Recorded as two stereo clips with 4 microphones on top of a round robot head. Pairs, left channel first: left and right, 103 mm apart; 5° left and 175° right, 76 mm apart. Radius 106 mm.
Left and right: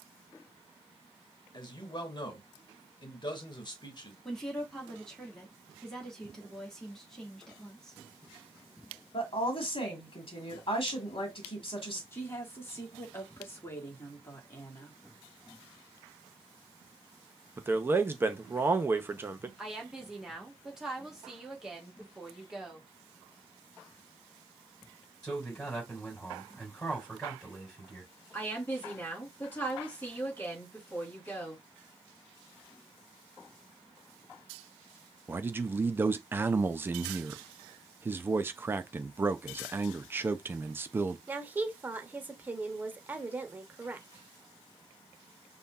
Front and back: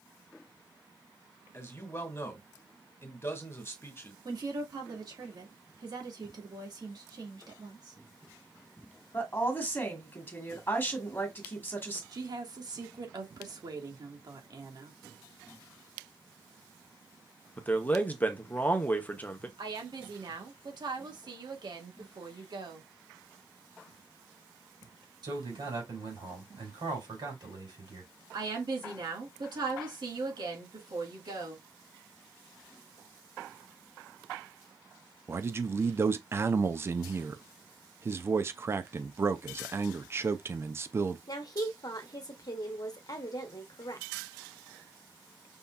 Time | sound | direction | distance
1.5 | a man speaking | 55° left | 1.7 m
4.2 | a woman speaking | 175° left | 2 m
9.1 | a woman speaking | 60° left | 1.6 m
12.1 | a woman speaking | 155° left | 1.6 m
17.6 | a man speaking | 45° right | 0.9 m
19.6 | a woman speaking | 175° right | 1.6 m
25.2 | a man speaking | 175° left | 4 m
28.3 | a woman speaking | 165° left | 3.5 m
35.3 | a man speaking | 145° right | 0.6 m
41.3 | a woman speaking | 20° right | 1.1 m